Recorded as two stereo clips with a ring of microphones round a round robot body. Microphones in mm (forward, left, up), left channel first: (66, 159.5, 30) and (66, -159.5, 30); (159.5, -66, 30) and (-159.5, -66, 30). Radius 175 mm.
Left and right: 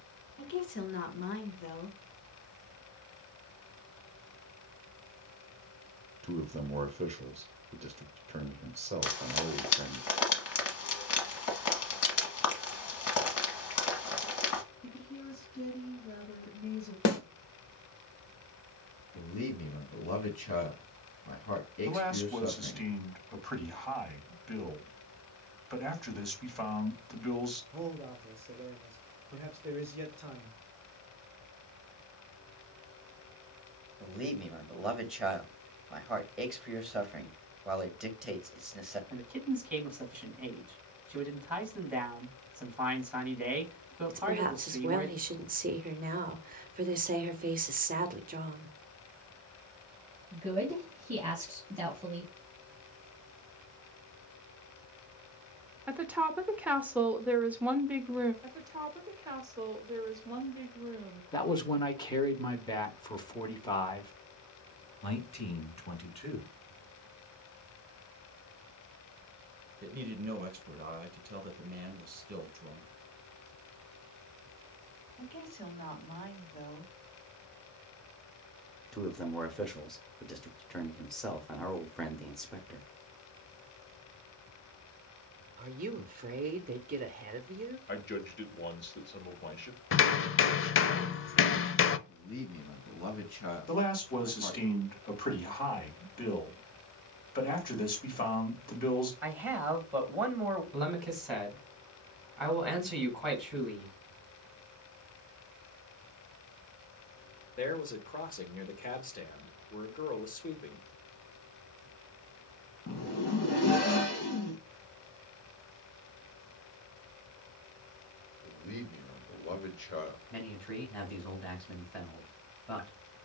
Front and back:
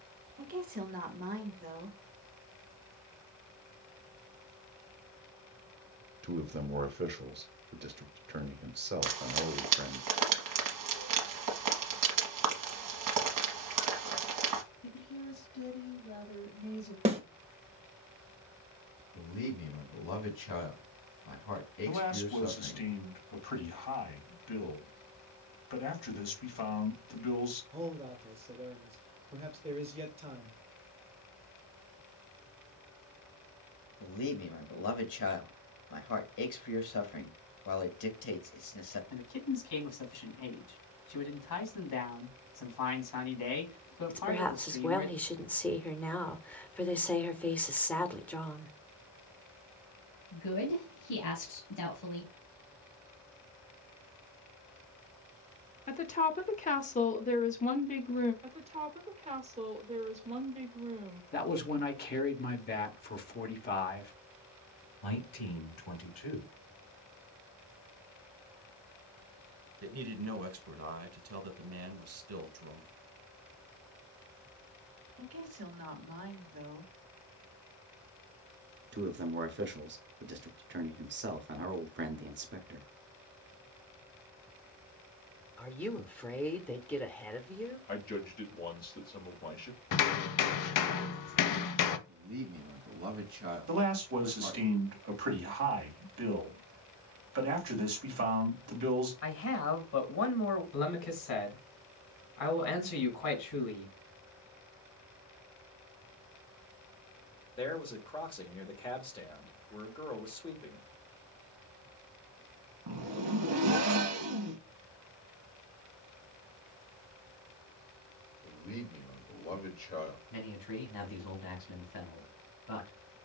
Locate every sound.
0.4 s a woman speaking: 130° left, 1.1 m
6.2 s a man speaking: 145° right, 1.0 m
9.0 s frying: 145° left, 1.2 m
14.8 s a woman speaking: 30° left, 3 m
17.1 s a snare drum: 115° left, 1.0 m
19.1 s a man speaking: 25° left, 3 m
21.9 s a man speaking: straight ahead, 3 m
27.7 s a man speaking: 155° right, 1.5 m
34.0 s a man speaking: straight ahead, 2 m
39.1 s a man speaking: 5° right, 3 m
44.1 s a woman speaking: 80° right, 0.9 m
50.3 s a woman speaking: 15° right, 3 m
55.9 s a woman speaking: 15° right, 0.9 m
58.4 s a woman speaking: 150° right, 1.3 m
61.3 s a man speaking: 25° left, 1.2 m
65.0 s a man speaking: 20° left, 3.5 m
69.8 s a man speaking: 150° right, 1.4 m
75.2 s a woman speaking: 145° left, 2 m
78.9 s a man speaking: straight behind, 1.0 m
85.6 s a woman speaking: 75° right, 0.8 m
87.9 s a man speaking: 50° left, 1.5 m
89.9 s hammering: 35° left, 0.5 m
92.1 s a man speaking: 120° left, 1.9 m
93.7 s a man speaking: 145° left, 1.8 m
99.2 s a man speaking: 5° right, 2 m
100.7 s a man speaking: straight ahead, 3 m
107.6 s a man speaking: 60° left, 1.4 m
112.9 s a zipper: 150° left, 1.1 m
118.4 s a man speaking: 55° left, 1.9 m
120.3 s a man speaking: 5° left, 2 m